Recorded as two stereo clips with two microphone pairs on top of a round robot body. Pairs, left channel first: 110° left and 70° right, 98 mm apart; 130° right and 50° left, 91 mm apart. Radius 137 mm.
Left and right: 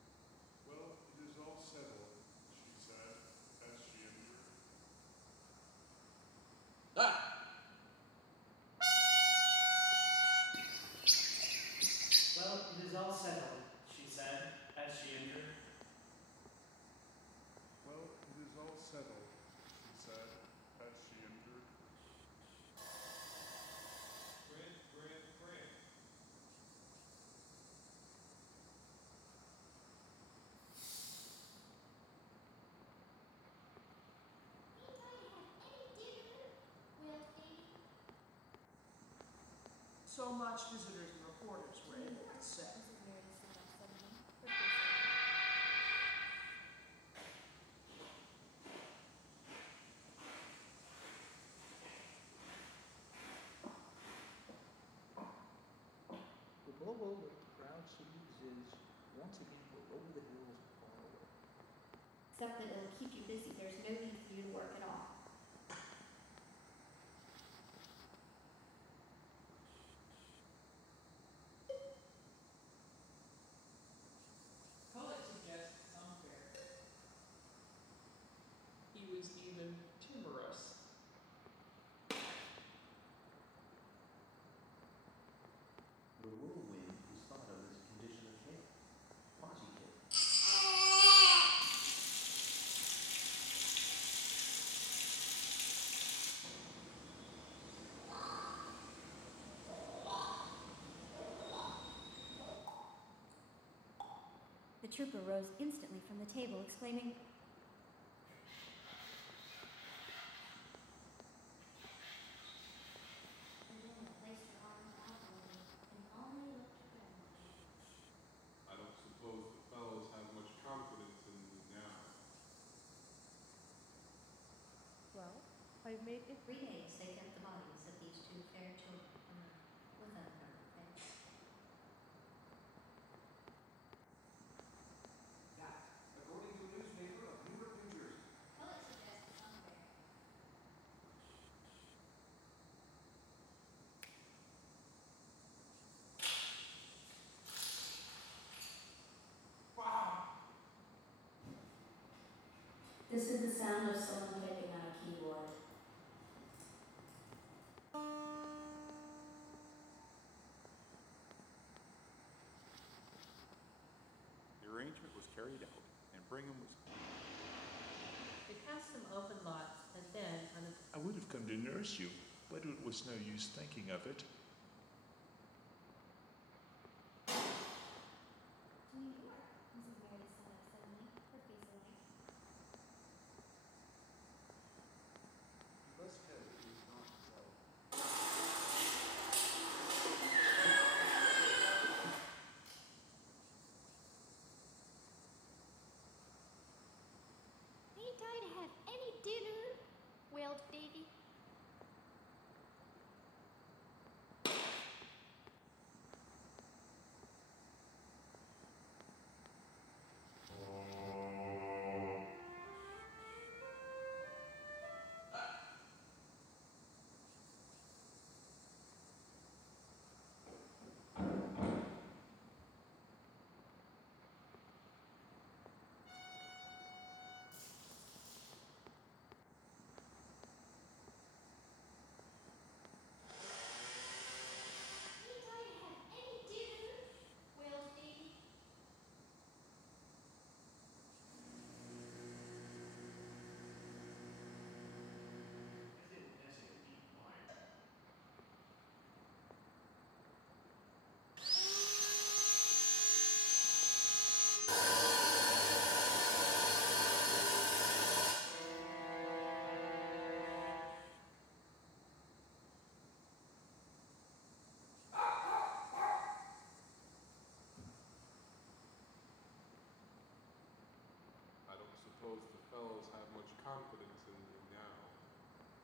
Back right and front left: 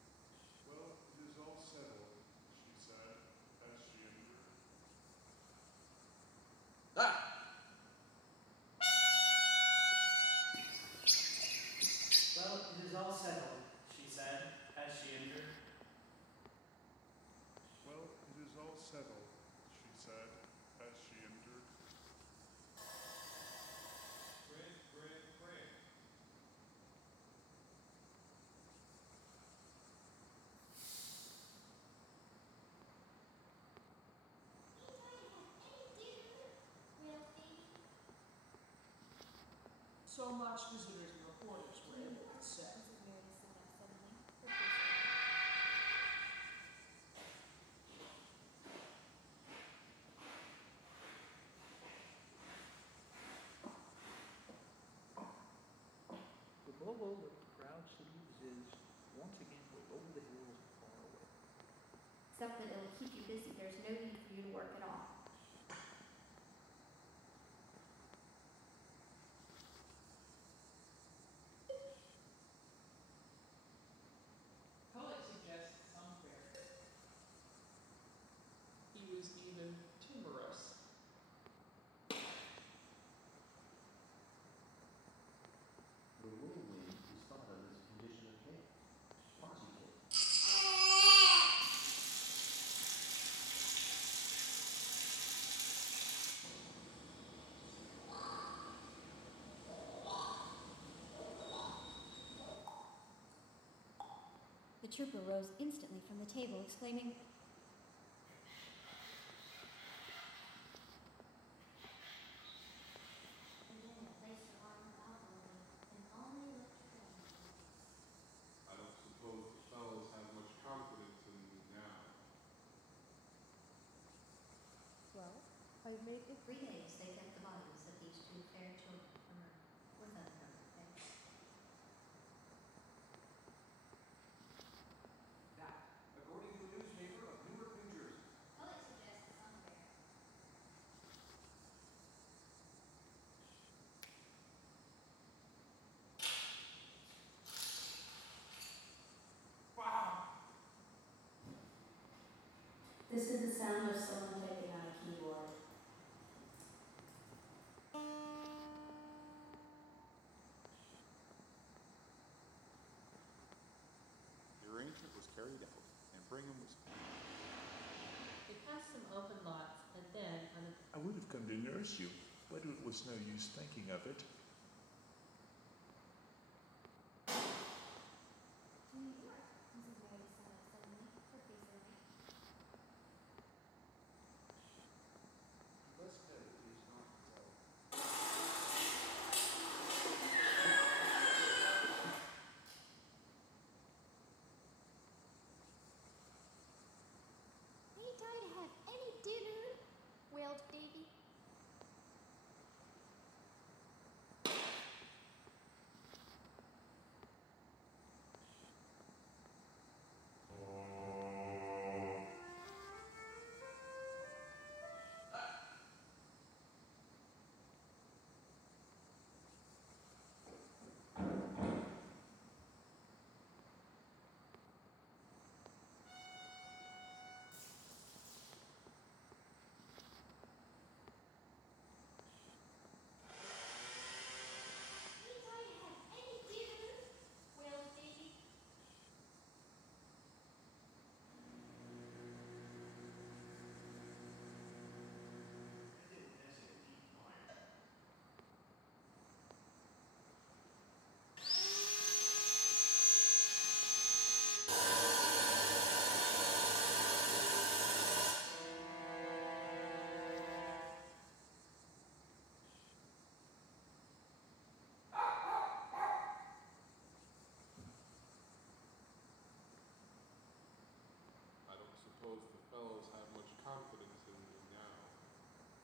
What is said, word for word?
Well, it is all settled, she said, as she entered. Ah! Well, it is all settled, she said, as she entered. Well, it is all settled, she said, as she entered. Bread, bread, bread. So much visitors and reporters were able to say. The below where the proud city is, once again we're over the hills and far away. Except that it'll keep you busy. There's no need for you to work at all. He was even timorous. The whirlwind is thought of as a condition of hail, positive. The trooper rose instantly from the table, exclaiming, I don't suppose the fellows have much confidence in me now. Well, I've made it. Three days they kept the bodies of these two fair children without her face. That, according to a newspaper of Newark, New Jersey. Poet suggests somewhere. Wow! This is the sound of someone taking out a keyboard. The arrangement was carried out, and Brigham was... They passed some open lots, and then on a... I would have come to nurse you, but it was no use thinking of it. New York, Missus Mary sat up suddenly, her face alight. You must know it is not so. Ain't I to have any dinner? Wailed Davy. I don't suppose the fellows have much confidence in me now.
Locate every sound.
0.7 s a man speaking: 85° left, 1.6 m
7.0 s a shout: 85° right, 0.7 m
8.8 s a trumpet: 120° right, 0.6 m
10.5 s a bird: 105° right, 0.8 m
12.3 s a man speaking: 115° left, 3 m
17.9 s a man speaking: 145° left, 0.9 m
22.8 s sawing: 110° right, 1.8 m
24.4 s a man speaking: 130° left, 3.5 m
30.6 s laughter: 160° left, 1.9 m
34.7 s a woman speaking: 65° left, 2.5 m
40.1 s a woman speaking: 45° left, 1.5 m
41.8 s a woman speaking: 60° left, 1.4 m
44.5 s an alarm: 100° left, 3 m
47.1 s footsteps: 30° left, 0.9 m; by 54.3 s 135° left, 4 m
53.6 s footsteps: 175° left, 1.1 m; by 56.2 s 135° left, 2.5 m
56.7 s a man speaking: 165° left, 1.0 m
62.3 s a woman speaking: 120° left, 1.7 m
65.7 s chopping: 130° left, 3.5 m
71.7 s a cowbell: 65° left, 1.3 m
74.9 s a woman speaking: 175° right, 2.5 m
76.5 s dishes clattering: 100° left, 2.0 m
78.9 s a woman speaking: 80° left, 1.2 m
82.1 s a gunshot: 160° right, 0.5 m
86.2 s a man speaking: 150° right, 1.4 m
90.1 s a baby crying: 75° left, 0.8 m
91.6 s a running tap: 105° left, 0.8 m
96.4 s laughter: 145° right, 1.2 m
102.7 s a running tap: 120° left, 1.2 m
104.8 s a woman speaking: 135° right, 0.7 m
108.2 s a squeak: 140° left, 4.5 m
113.6 s a woman speaking: 150° left, 4 m
118.7 s a man speaking: 105° left, 3 m
125.1 s a woman speaking: 160° right, 0.6 m
126.5 s a woman speaking: 175° right, 2.5 m
130.9 s tearing paper: 150° left, 2.0 m
135.5 s a man speaking: 125° left, 2.5 m
138.6 s a woman speaking: 135° left, 3 m
144.0 s a finger snap: 175° right, 0.6 m
146.2 s a zipper: straight behind, 1.5 m
149.8 s a shout: 160° left, 1.5 m
151.4 s typing on a keyboard: 110° left, 4 m
157.9 s a guitar: 130° right, 0.5 m
164.6 s a man speaking: 45° left, 0.6 m
166.9 s boiling: 115° left, 0.9 m
168.5 s a woman speaking: 55° left, 1.2 m
170.9 s a man speaking: 150° right, 0.9 m
177.3 s breaking glass: 125° left, 3.5 m
178.9 s a woman speaking: 105° left, 1.2 m
185.8 s a woman speaking: 65° left, 1.5 m
187.9 s a baby crying: 115° right, 1.0 m
192.7 s a camera shutter: 115° left, 3.5 m
198.0 s a woman speaking: 35° left, 0.7 m
204.4 s a gunshot: 75° left, 0.8 m
210.5 s singing: 130° left, 2.5 m
212.2 s a flute: 80° right, 0.9 m
215.3 s a shout: 140° left, 4.5 m
220.5 s a thud: 110° left, 4 m
226.0 s a trumpet: 140° left, 3 m
227.5 s crumpling: 165° left, 4 m
233.2 s a blender: 15° right, 0.6 m
235.2 s a woman speaking: 165° left, 3.5 m
241.2 s a microwave: 140° left, 4 m
245.9 s a man speaking: 165° left, 4.5 m
247.5 s a cowbell: 170° left, 2 m
251.4 s sawing: 105° right, 0.7 m
254.7 s sawing: 60° left, 1.0 m
258.4 s a violin: 175° right, 1.2 m
265.1 s a dog barking: 130° left, 1.8 m
267.8 s a cupboard door: 135° left, 0.8 m
271.7 s a man speaking: 60° left, 1.0 m